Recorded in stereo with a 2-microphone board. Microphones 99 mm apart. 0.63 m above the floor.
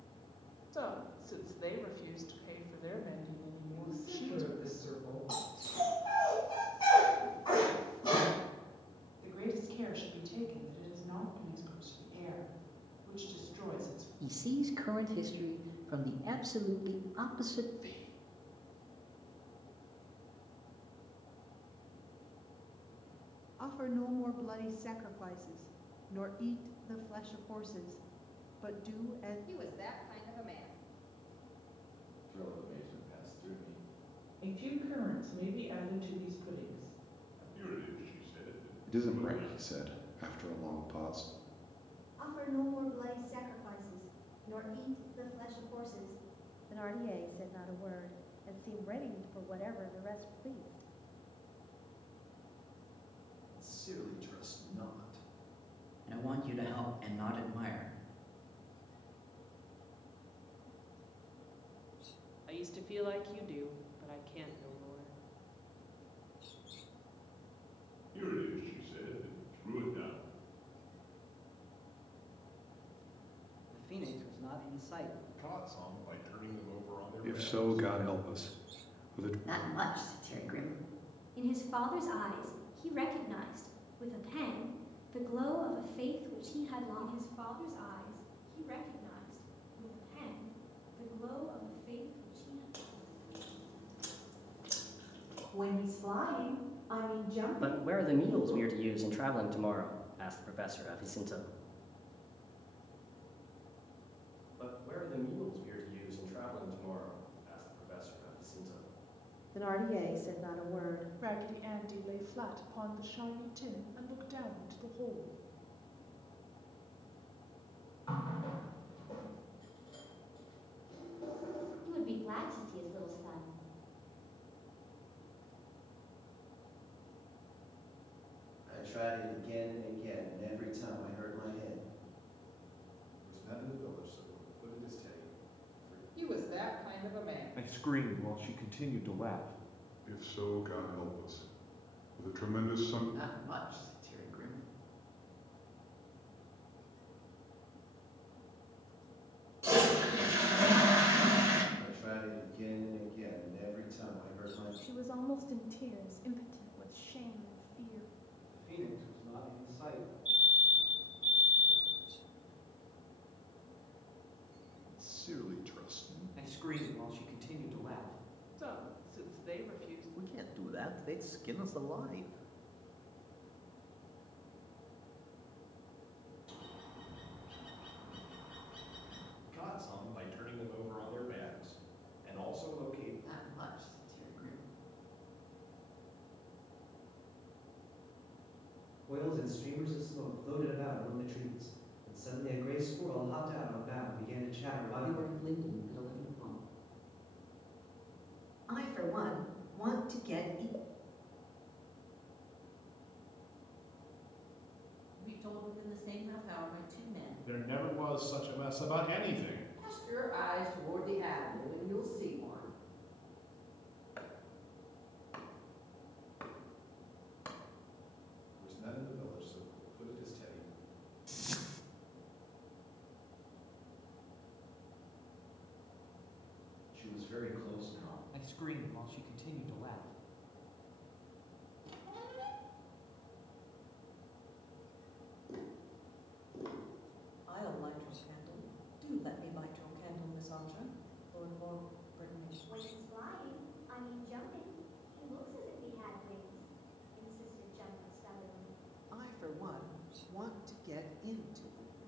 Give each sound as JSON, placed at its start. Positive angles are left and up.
{"t": 0.7, "sound": "a woman speaking", "side_deg": 40, "distance_m": 0.8}
{"t": 3.7, "sound": "a woman speaking", "side_deg": 40, "distance_m": 3.5}
{"t": 5.3, "sound": "a dog barking", "side_deg": 45, "distance_m": 2.5}
{"t": 9.2, "sound": "a woman speaking", "side_deg": -60, "distance_m": 2.0}
{"t": 14.2, "sound": "a man speaking", "side_deg": -40, "distance_m": 0.7}
{"t": 17.7, "sound": "whispering", "side_deg": 35, "distance_m": 1.2}
{"t": 23.6, "sound": "a woman speaking", "side_deg": 10, "distance_m": 0.5}
{"t": 29.5, "sound": "a woman speaking", "side_deg": 10, "distance_m": 1.4}
{"t": 32.3, "sound": "a man speaking", "side_deg": 25, "distance_m": 0.9}
{"t": 34.4, "sound": "a woman speaking", "side_deg": -55, "distance_m": 2.0}
{"t": 37.5, "sound": "a man speaking", "side_deg": -10, "distance_m": 2.0}
{"t": 38.9, "sound": "a man speaking", "side_deg": 0, "distance_m": 0.7}
{"t": 42.2, "sound": "a woman speaking", "side_deg": 30, "distance_m": 3.0}
{"t": 46.7, "sound": "a woman speaking", "side_deg": 15, "distance_m": 0.5}
{"t": 53.5, "sound": "a man speaking", "side_deg": 10, "distance_m": 2.5}
{"t": 56.1, "sound": "a man speaking", "side_deg": 0, "distance_m": 1.2}
{"t": 62.5, "sound": "a woman speaking", "side_deg": -5, "distance_m": 0.7}
{"t": 68.1, "sound": "a man speaking", "side_deg": -20, "distance_m": 2.0}
{"t": 73.7, "sound": "a man speaking", "side_deg": -5, "distance_m": 0.9}
{"t": 75.3, "sound": "a man speaking", "side_deg": 40, "distance_m": 1.0}
{"t": 77.2, "sound": "a man speaking", "side_deg": -10, "distance_m": 0.6}
{"t": 79.5, "sound": "a woman speaking", "side_deg": 20, "distance_m": 1.3}
{"t": 81.4, "sound": "a woman speaking", "side_deg": -5, "distance_m": 1.5}
{"t": 87.0, "sound": "a woman speaking", "side_deg": 0, "distance_m": 3.0}
{"t": 92.7, "sound": "chewing", "side_deg": -20, "distance_m": 1.2}
{"t": 95.5, "sound": "a woman speaking", "side_deg": -35, "distance_m": 1.2}
{"t": 97.6, "sound": "a man speaking", "side_deg": 5, "distance_m": 0.6}
{"t": 104.6, "sound": "a man speaking", "side_deg": 5, "distance_m": 2.5}
{"t": 109.5, "sound": "a woman speaking", "side_deg": 25, "distance_m": 0.7}
{"t": 111.2, "sound": "a woman speaking", "side_deg": -35, "distance_m": 0.8}
{"t": 118.1, "sound": "a running tap", "side_deg": 45, "distance_m": 1.4}
{"t": 121.8, "sound": "a woman speaking", "side_deg": 10, "distance_m": 2.0}
{"t": 128.7, "sound": "a man speaking", "side_deg": 0, "distance_m": 3.0}
{"t": 133.2, "sound": "a man speaking", "side_deg": -35, "distance_m": 2.0}
{"t": 136.2, "sound": "a woman speaking", "side_deg": -60, "distance_m": 1.8}
{"t": 137.6, "sound": "a man speaking", "side_deg": 20, "distance_m": 0.6}
{"t": 140.1, "sound": "a man speaking", "side_deg": 35, "distance_m": 1.0}
{"t": 143.1, "sound": "a woman speaking", "side_deg": -20, "distance_m": 1.4}
{"t": 149.6, "sound": "a toilet flushing", "side_deg": -30, "distance_m": 1.2}
{"t": 151.7, "sound": "a man speaking", "side_deg": 10, "distance_m": 2.5}
{"t": 154.8, "sound": "a woman speaking", "side_deg": 20, "distance_m": 0.6}
{"t": 158.5, "sound": "a man speaking", "side_deg": 20, "distance_m": 3.5}
{"t": 160.2, "sound": "a fire alarm", "side_deg": -15, "distance_m": 3.0}
{"t": 164.9, "sound": "a man speaking", "side_deg": -10, "distance_m": 0.6}
{"t": 166.4, "sound": "a man speaking", "side_deg": -5, "distance_m": 1.2}
{"t": 168.6, "sound": "a woman speaking", "side_deg": -15, "distance_m": 1.1}
{"t": 170.2, "sound": "a man speaking", "side_deg": -20, "distance_m": 0.5}
{"t": 176.5, "sound": "a bird", "side_deg": -10, "distance_m": 1.3}
{"t": 179.4, "sound": "a man speaking", "side_deg": -5, "distance_m": 2.5}
{"t": 183.2, "sound": "a woman speaking", "side_deg": 40, "distance_m": 1.5}
{"t": 189.1, "sound": "a man speaking", "side_deg": 0, "distance_m": 1.6}
{"t": 195.0, "sound": "a man speaking", "side_deg": 20, "distance_m": 2.0}
{"t": 198.7, "sound": "a woman speaking", "side_deg": -20, "distance_m": 1.6}
{"t": 200.7, "sound": "a pop", "side_deg": 20, "distance_m": 0.8}
{"t": 205.2, "sound": "a woman speaking", "side_deg": -30, "distance_m": 2.0}
{"t": 207.5, "sound": "a man speaking", "side_deg": 50, "distance_m": 1.4}
{"t": 209.8, "sound": "a woman speaking", "side_deg": -60, "distance_m": 2.0}
{"t": 214.2, "sound": "chopping", "side_deg": 20, "distance_m": 1.1}
{"t": 218.6, "sound": "a man speaking", "side_deg": 5, "distance_m": 3.5}
{"t": 221.3, "sound": "a whoosh", "side_deg": 5, "distance_m": 0.5}
{"t": 226.9, "sound": "a man speaking", "side_deg": 10, "distance_m": 3.5}
{"t": 228.3, "sound": "a man speaking", "side_deg": 55, "distance_m": 0.9}
{"t": 231.8, "sound": "a squeak", "side_deg": -65, "distance_m": 0.9}
{"t": 235.5, "sound": "tapping", "side_deg": 40, "distance_m": 1.5}
{"t": 237.5, "sound": "a woman speaking", "side_deg": 50, "distance_m": 1.0}
{"t": 242.7, "sound": "a woman speaking", "side_deg": -25, "distance_m": 2.5}
{"t": 249.1, "sound": "a woman speaking", "side_deg": -35, "distance_m": 0.7}